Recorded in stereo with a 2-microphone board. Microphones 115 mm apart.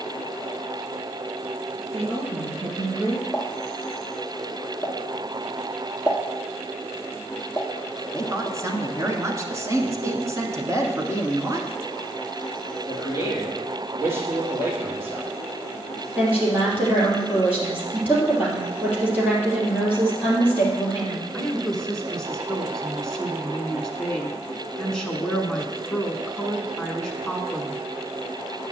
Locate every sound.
1.9 s a woman speaking: 55° right (ahead or behind), 3.5 m; by 3.2 s 35° right (ahead or behind), 3 m
3.3 s a pop: 5° right (ahead or behind), 0.6 m
8.1 s a woman speaking: 25° right (ahead or behind), 1.2 m
12.9 s a man speaking: 20° right (ahead or behind), 3 m
16.2 s a woman speaking: 10° right (ahead or behind), 2.5 m
21.3 s a woman speaking: 5° left (ahead or behind), 1.3 m